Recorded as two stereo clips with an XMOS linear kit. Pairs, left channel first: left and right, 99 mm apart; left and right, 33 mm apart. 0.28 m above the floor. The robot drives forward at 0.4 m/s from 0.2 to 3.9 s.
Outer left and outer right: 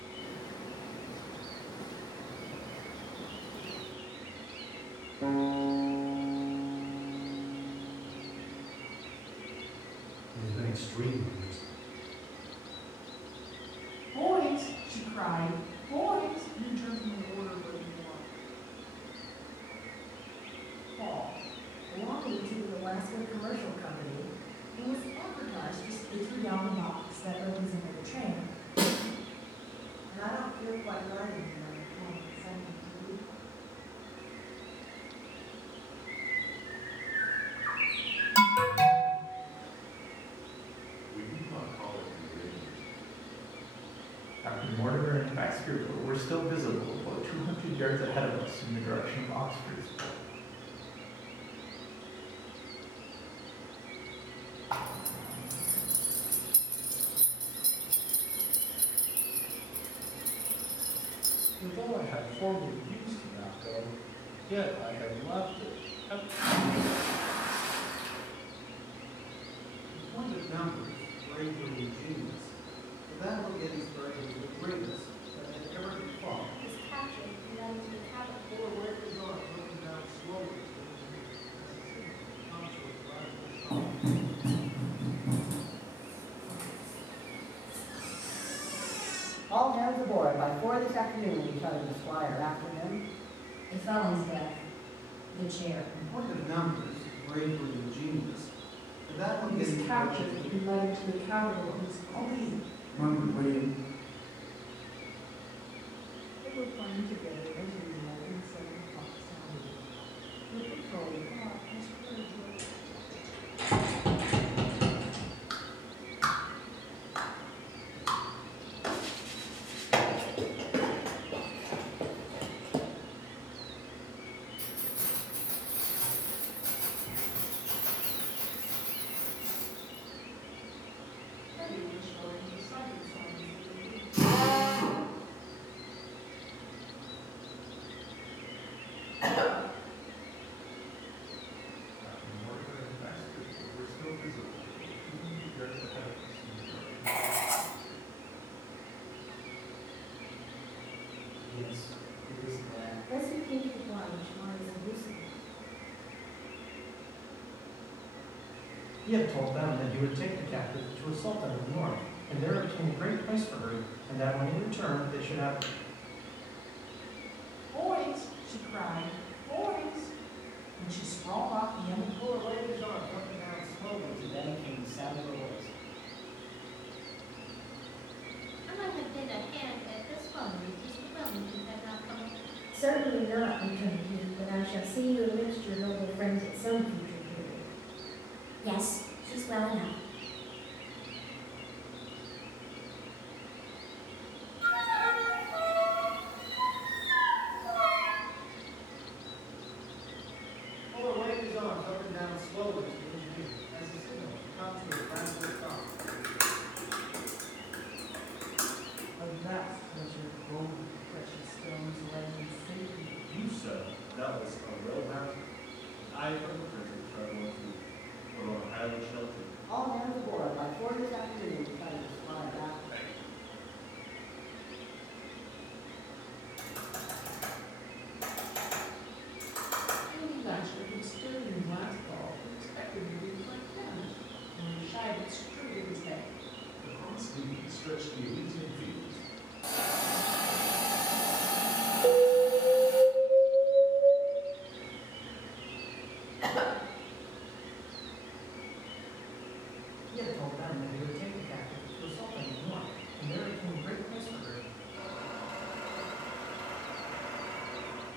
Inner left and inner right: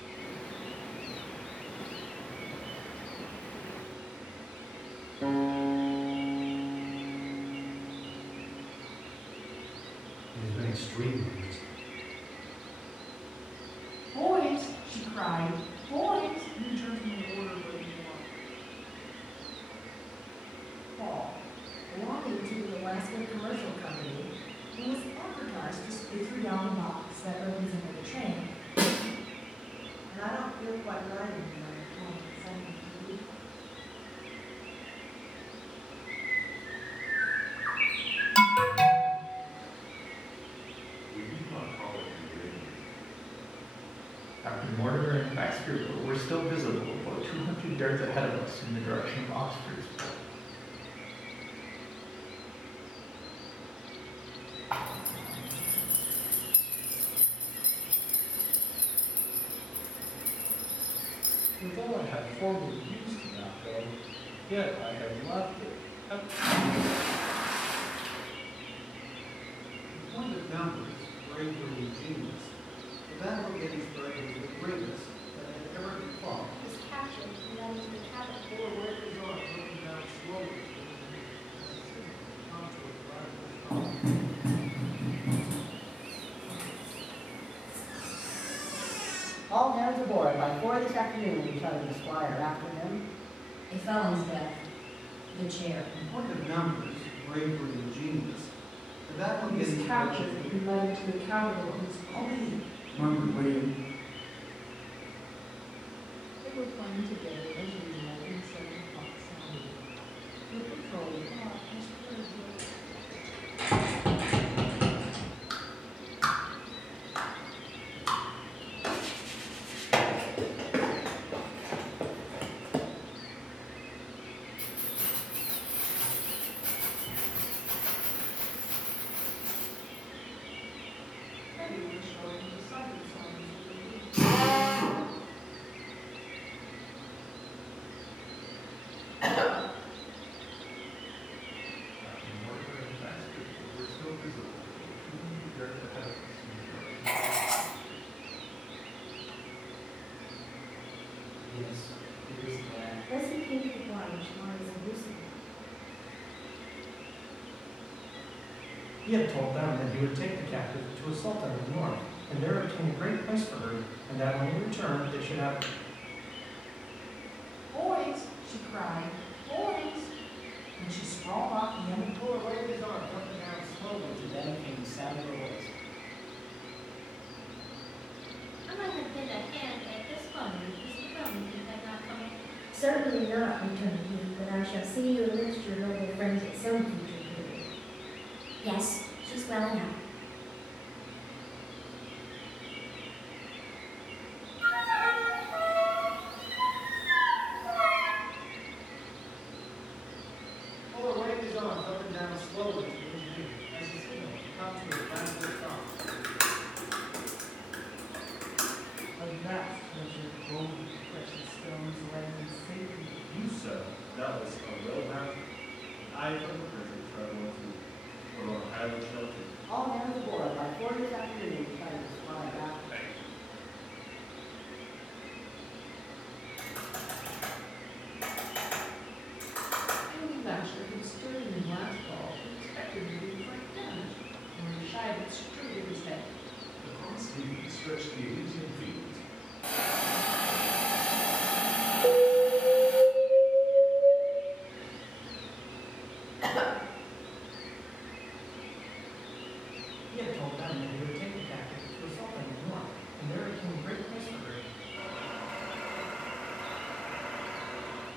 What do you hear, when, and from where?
5.2 s a guitar: 65° right (ahead or behind), 1.5 m
10.3 s a man speaking: 30° right (ahead or behind), 2.5 m
14.1 s a woman speaking: 45° left (ahead or behind), 1.6 m
16.6 s a woman speaking: 10° left (ahead or behind), 0.9 m
21.0 s a woman speaking: 15° left (ahead or behind), 1.1 m
26.1 s a woman speaking: 40° right (ahead or behind), 1.1 m
28.8 s a snare drum: 65° right (ahead or behind), 1.9 m
30.1 s a woman speaking: 45° right (ahead or behind), 1.6 m
36.1 s a bird: 75° left (ahead or behind), 0.9 m
38.4 s an alarm: 30° left (ahead or behind), 0.9 m
41.1 s a man speaking: 25° right (ahead or behind), 2.0 m
44.4 s a man speaking: 30° left (ahead or behind), 1.5 m
50.0 s a gunshot: 10° left (ahead or behind), 0.8 m
54.7 s a zipper: 45° right (ahead or behind), 0.5 m
61.6 s a man speaking: centre (ahead or behind), 1.1 m
66.3 s a splash: 25° right (ahead or behind), 1.3 m
69.9 s a man speaking: 25° right (ahead or behind), 1.4 m
76.5 s a woman speaking: 20° right (ahead or behind), 0.9 m
78.5 s a man speaking: 10° right (ahead or behind), 1.7 m
83.7 s knocking: 35° right (ahead or behind), 1.8 m
89.5 s a man speaking: 15° left (ahead or behind), 0.9 m
93.7 s a woman speaking: 30° right (ahead or behind), 1.7 m
95.9 s a man speaking: 35° right (ahead or behind), 2 m
99.5 s a woman speaking: 30° right (ahead or behind), 1.2 m
102.1 s a woman speaking: 40° left (ahead or behind), 1.4 m
106.4 s a woman speaking: 20° left (ahead or behind), 0.9 m
111.3 s a woman speaking: centre (ahead or behind), 0.9 m
112.6 s a rattle: 85° right, 2.5 m
115.5 s a clap: 5° left (ahead or behind), 1.2 m
120.1 s footsteps: 80° right, 2.5 m; by 122.8 s 50° right (ahead or behind), 0.7 m
124.6 s keys jangling: 40° right (ahead or behind), 1.2 m
131.5 s a woman speaking: 45° right (ahead or behind), 2.0 m
134.1 s a drill: 35° left (ahead or behind), 1.9 m
139.2 s a cough: 30° left (ahead or behind), 1.5 m
142.0 s a man speaking: 35° left (ahead or behind), 1.7 m
147.0 s writing: 25° left (ahead or behind), 0.6 m
151.5 s a man speaking: 50° right (ahead or behind), 1.9 m
153.1 s a woman speaking: 20° right (ahead or behind), 1.5 m
159.1 s a man speaking: 10° left (ahead or behind), 1.4 m
165.6 s tapping: 65° left (ahead or behind), 1.0 m
167.7 s a woman speaking: centre (ahead or behind), 1.6 m
172.2 s a man speaking: 25° left (ahead or behind), 1.5 m
174.1 s a man speaking: 15° right (ahead or behind), 1.6 m
178.7 s a woman speaking: 5° left (ahead or behind), 1.2 m
181.2 s a ringtone: 25° left (ahead or behind), 2 m
182.7 s a woman speaking: 20° right (ahead or behind), 0.9 m
188.6 s a woman speaking: 25° right (ahead or behind), 1.3 m
194.6 s a violin: 80° right, 1.1 m
200.9 s a man speaking: 15° right (ahead or behind), 2 m
204.9 s typing on a keyboard: 25° right (ahead or behind), 1.0 m
209.2 s a woman speaking: 45° right (ahead or behind), 1.4 m
213.3 s a man speaking: centre (ahead or behind), 1.9 m
219.7 s a man speaking: 45° left (ahead or behind), 2.5 m
222.9 s a man speaking: 45° right (ahead or behind), 1.2 m
226.6 s typing on a keyboard: 60° left (ahead or behind), 2.5 m
230.1 s a woman speaking: 55° left (ahead or behind), 1.6 m
236.8 s a man speaking: 30° right (ahead or behind), 2.5 m
239.6 s a hiss: 45° left (ahead or behind), 0.6 m
242.0 s an alarm: 30° right (ahead or behind), 1.3 m
246.4 s a cough: 5° left (ahead or behind), 1.1 m
250.1 s a man speaking: 30° left (ahead or behind), 1.6 m
254.9 s a squeak: 60° left (ahead or behind), 2 m